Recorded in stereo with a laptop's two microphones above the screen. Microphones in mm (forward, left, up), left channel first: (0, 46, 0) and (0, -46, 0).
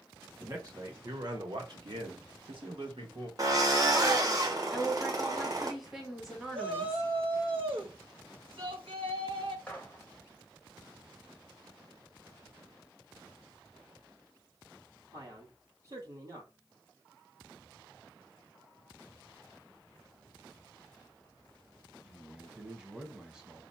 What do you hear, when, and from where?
0.4 s a man speaking: 35° right (ahead or behind), 1.8 m; by 3.3 s 70° right (ahead or behind), 1.4 m
3.4 s a drill: 40° right (ahead or behind), 1.2 m
4.7 s a woman speaking: centre (ahead or behind), 1.1 m
6.5 s a shout: 80° right, 1.4 m
9.7 s a gunshot: 15° left (ahead or behind), 0.8 m
15.1 s a man speaking: 40° right (ahead or behind), 3 m
22.0 s a man speaking: 10° right (ahead or behind), 1.1 m